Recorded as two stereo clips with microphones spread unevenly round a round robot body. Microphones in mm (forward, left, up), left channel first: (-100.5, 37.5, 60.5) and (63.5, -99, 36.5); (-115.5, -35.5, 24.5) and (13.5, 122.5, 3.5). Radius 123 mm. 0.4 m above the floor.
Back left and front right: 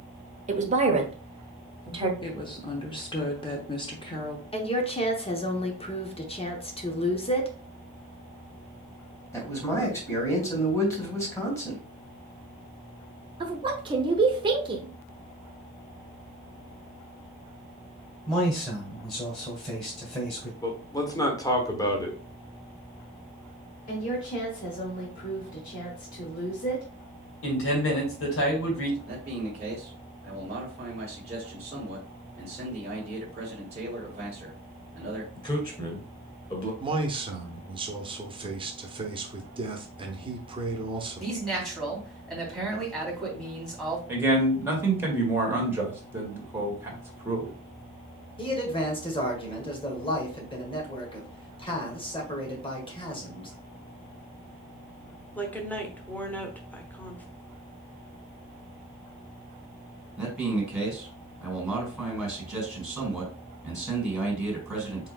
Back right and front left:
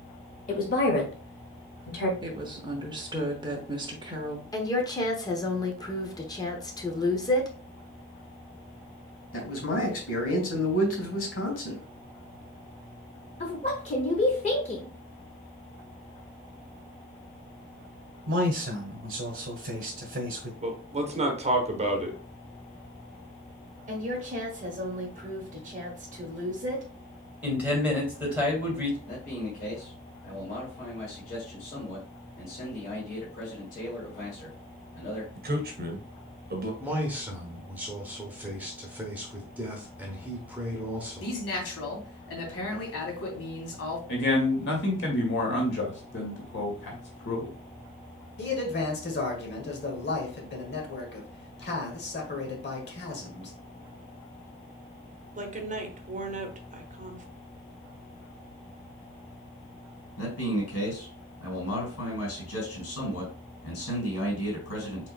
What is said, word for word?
It was Byron. It was understood that Mister Carroll... And your chance has only proved a chance to lose it? That was my experience in the woods of Wisconsin. Of what can you be thinking? My son was also face to face with... Well, let's not talk about it. And your chance has only proved a chance to lose it? In ten minutes, the tide would reach... That being the case, I will modify my suggestion somewhat and send the idea to President Taylor of Vassar and other... Coachman, but my son was also face to face with death, and he prayed also. These natural and apparently adequate means all... Again, nothing can be more unjust than to quote paths cruel. He had advanced his argument as though life had been a network of paths separated by chasms. Like a knight worn out by conflict. That being the case, I will modify my suggestion somewhat and send the idea to President...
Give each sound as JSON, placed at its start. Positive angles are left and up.
{"t": 0.5, "sound": "a woman speaking", "azimuth_deg": -75, "distance_m": 1.2}
{"t": 2.2, "sound": "a woman speaking", "azimuth_deg": 80, "distance_m": 0.9}
{"t": 4.5, "sound": "a woman speaking", "azimuth_deg": 175, "distance_m": 1.1}
{"t": 9.3, "sound": "a man speaking", "azimuth_deg": -140, "distance_m": 3.0}
{"t": 13.4, "sound": "a woman speaking", "azimuth_deg": -80, "distance_m": 0.9}
{"t": 18.3, "sound": "a man speaking", "azimuth_deg": 75, "distance_m": 1.5}
{"t": 20.6, "sound": "a man speaking", "azimuth_deg": 65, "distance_m": 1.2}
{"t": 23.9, "sound": "a woman speaking", "azimuth_deg": 90, "distance_m": 1.4}
{"t": 27.4, "sound": "a man speaking", "azimuth_deg": 130, "distance_m": 2.5}
{"t": 29.1, "sound": "a man speaking", "azimuth_deg": -80, "distance_m": 1.8}
{"t": 35.4, "sound": "a man speaking", "azimuth_deg": 70, "distance_m": 2.0}
{"t": 36.8, "sound": "a man speaking", "azimuth_deg": -15, "distance_m": 1.0}
{"t": 41.2, "sound": "a man speaking", "azimuth_deg": -130, "distance_m": 2.5}
{"t": 44.1, "sound": "a man speaking", "azimuth_deg": -110, "distance_m": 2.0}
{"t": 48.4, "sound": "a man speaking", "azimuth_deg": -155, "distance_m": 1.9}
{"t": 55.4, "sound": "a woman speaking", "azimuth_deg": 55, "distance_m": 1.0}
{"t": 60.2, "sound": "a man speaking", "azimuth_deg": -130, "distance_m": 3.5}